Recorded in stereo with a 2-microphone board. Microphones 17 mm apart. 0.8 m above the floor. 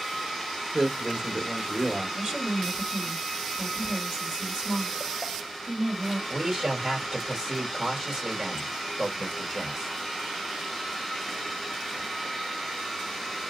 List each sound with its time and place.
0.7 s a man speaking: 45° right (ahead or behind), 2 m
2.1 s a woman speaking: 75° right (ahead or behind), 3.5 m
6.3 s a man speaking: 75° right (ahead or behind), 3 m